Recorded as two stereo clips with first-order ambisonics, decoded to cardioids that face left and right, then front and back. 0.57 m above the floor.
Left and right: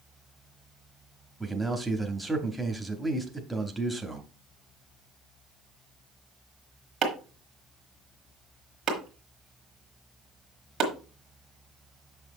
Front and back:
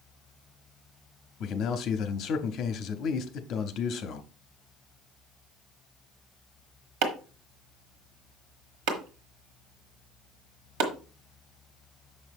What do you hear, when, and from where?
1.4 s a man speaking: straight ahead, 0.7 m
7.0 s chopping: 155° right, 1.2 m